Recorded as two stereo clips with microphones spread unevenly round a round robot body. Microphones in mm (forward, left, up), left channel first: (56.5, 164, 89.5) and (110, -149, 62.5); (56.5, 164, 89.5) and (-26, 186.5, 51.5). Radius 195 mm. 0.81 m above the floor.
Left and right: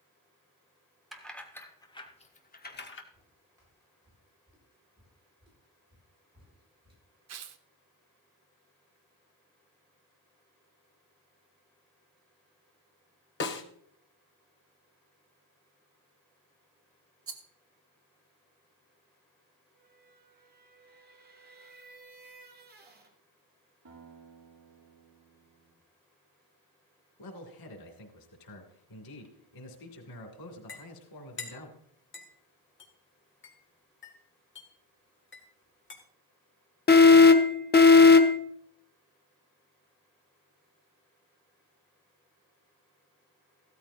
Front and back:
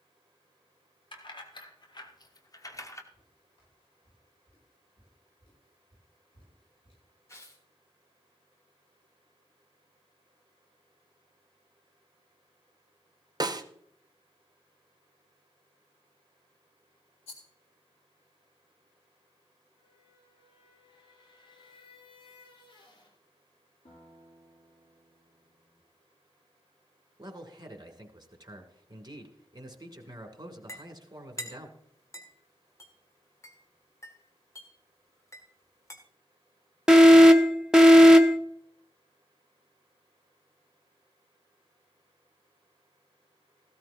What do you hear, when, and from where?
1.1 s keys jangling: 10° left, 1.7 m; by 3.0 s 45° left, 1.3 m
3.1 s footsteps: straight ahead, 10 m; by 7.0 s 5° right, 12 m
7.3 s tearing paper: 90° right, 0.9 m
13.4 s a snare drum: 160° left, 0.9 m
17.3 s a rattle: 40° right, 1.7 m
19.7 s a squeak: 20° right, 2.5 m
23.9 s a guitar: 35° right, 8 m
27.2 s a man speaking: 125° left, 2.5 m
30.7 s a clink: 45° left, 2.5 m
36.9 s an alarm: 140° left, 0.9 m